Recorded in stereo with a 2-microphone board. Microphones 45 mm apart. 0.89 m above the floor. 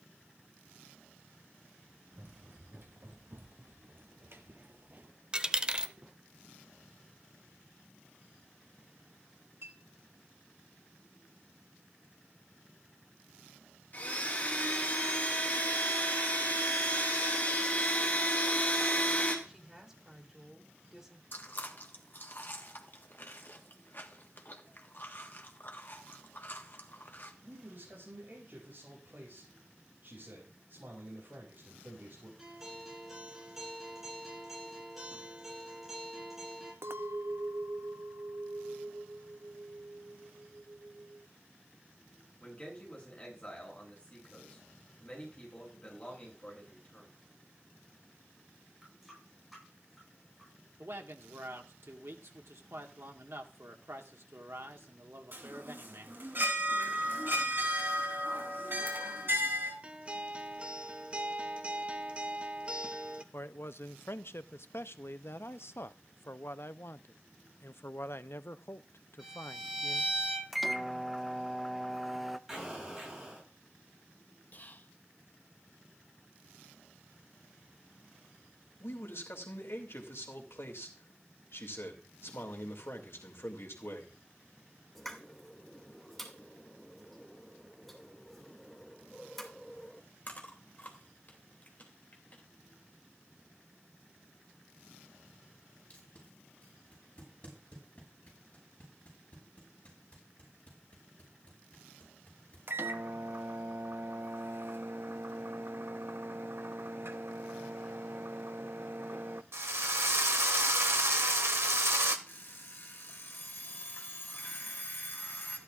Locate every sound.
2.1 s running footsteps: 55° right (ahead or behind), 2.5 m; by 6.1 s 20° right (ahead or behind), 1.5 m
5.3 s a dropped coin: 15° right (ahead or behind), 0.6 m
9.6 s a clink: 80° right, 3 m
13.9 s a blender: 40° left (ahead or behind), 3.5 m
19.4 s a woman speaking: 10° right (ahead or behind), 3.5 m
21.3 s chewing: 50° left (ahead or behind), 1.4 m
27.4 s a man speaking: 50° right (ahead or behind), 5.5 m
32.4 s a guitar: 5° right (ahead or behind), 7.5 m
36.8 s a clink: 70° right (ahead or behind), 0.7 m
42.4 s a man speaking: 25° left (ahead or behind), 8 m
48.8 s a running tap: centre (ahead or behind), 9 m
50.8 s a man speaking: 70° right (ahead or behind), 1.8 m
55.3 s a chime: 50° right (ahead or behind), 4 m
59.8 s a guitar: 25° right (ahead or behind), 0.9 m
63.3 s a man speaking: 60° left (ahead or behind), 0.6 m
69.2 s a violin: 10° right (ahead or behind), 8 m
70.5 s a microwave: 5° right (ahead or behind), 0.5 m
72.5 s an explosion: 10° right (ahead or behind), 9 m
74.5 s whispering: 40° left (ahead or behind), 0.8 m
78.8 s a man speaking: 65° left (ahead or behind), 2.5 m
85.0 s a pop: 5° left (ahead or behind), 2.5 m
90.3 s chewing: 35° left (ahead or behind), 3 m
95.9 s tape being pulled: 30° left (ahead or behind), 6.5 m
102.7 s a microwave: 55° right (ahead or behind), 0.6 m
109.5 s a drill: 70° right (ahead or behind), 1.4 m
112.3 s an alarm clock: 55° left (ahead or behind), 2.5 m